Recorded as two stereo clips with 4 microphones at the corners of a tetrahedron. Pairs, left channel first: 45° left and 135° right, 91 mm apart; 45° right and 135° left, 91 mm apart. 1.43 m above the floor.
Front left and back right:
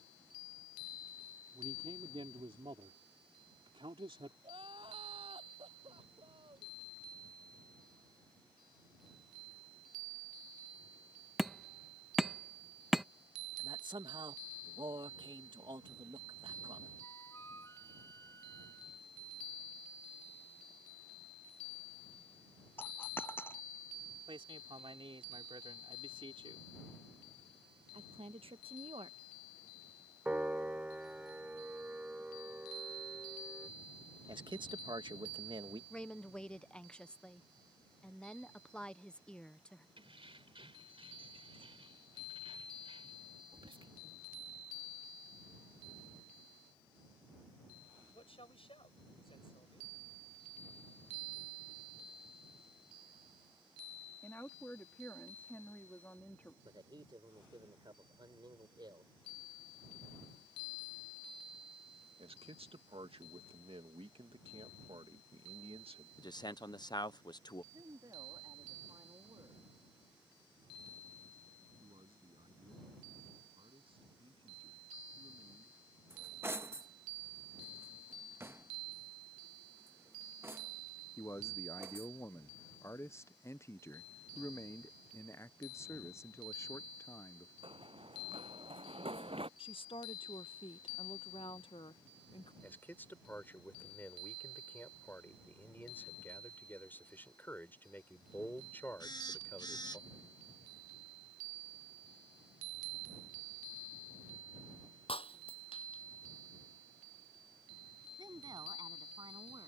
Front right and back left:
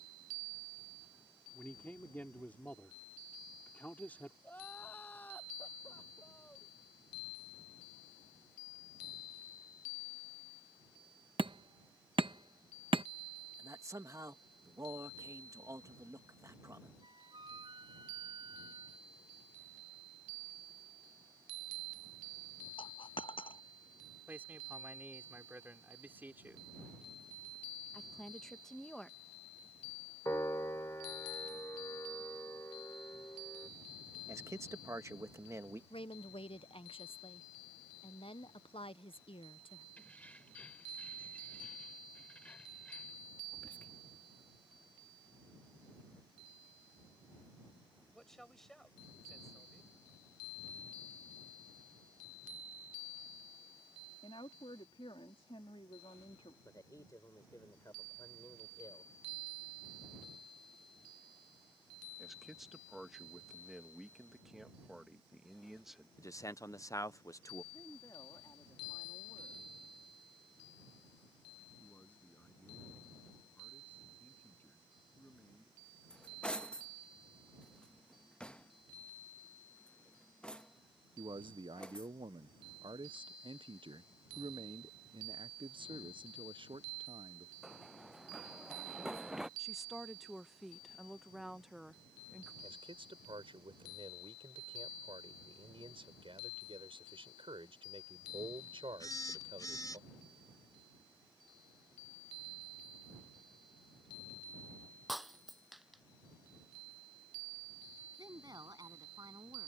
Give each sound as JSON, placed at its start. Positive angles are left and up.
{"t": 1.5, "sound": "a man speaking", "azimuth_deg": -120}
{"t": 4.4, "sound": "crying", "azimuth_deg": -120}
{"t": 11.4, "sound": "hammering", "azimuth_deg": 135}
{"t": 13.6, "sound": "a man speaking", "azimuth_deg": -170}
{"t": 17.0, "sound": "a flute", "azimuth_deg": 105}
{"t": 22.8, "sound": "a dropped coin", "azimuth_deg": -20}
{"t": 24.3, "sound": "a man speaking", "azimuth_deg": -155}
{"t": 27.9, "sound": "a woman speaking", "azimuth_deg": -130}
{"t": 30.2, "sound": "a piano", "azimuth_deg": -70}
{"t": 34.3, "sound": "a man speaking", "azimuth_deg": -165}
{"t": 35.9, "sound": "a woman speaking", "azimuth_deg": -35}
{"t": 40.0, "sound": "keys jangling", "azimuth_deg": -120}
{"t": 43.5, "sound": "whispering", "azimuth_deg": -115}
{"t": 48.1, "sound": "a man speaking", "azimuth_deg": 40}
{"t": 54.2, "sound": "a woman speaking", "azimuth_deg": -25}
{"t": 56.6, "sound": "a man speaking", "azimuth_deg": -100}
{"t": 62.2, "sound": "a man speaking", "azimuth_deg": -140}
{"t": 66.2, "sound": "a man speaking", "azimuth_deg": 5}
{"t": 67.7, "sound": "a woman speaking", "azimuth_deg": -95}
{"t": 71.8, "sound": "a man speaking", "azimuth_deg": -120}
{"t": 76.1, "sound": "cutlery clinking", "azimuth_deg": -115}
{"t": 81.2, "sound": "a man speaking", "azimuth_deg": 105}
{"t": 87.6, "sound": "running footsteps", "azimuth_deg": -140}
{"t": 89.6, "sound": "a woman speaking", "azimuth_deg": 45}
{"t": 92.6, "sound": "a man speaking", "azimuth_deg": 115}
{"t": 99.0, "sound": "a phone buzzing", "azimuth_deg": 5}
{"t": 105.1, "sound": "breaking glass", "azimuth_deg": 45}
{"t": 108.2, "sound": "a woman speaking", "azimuth_deg": 180}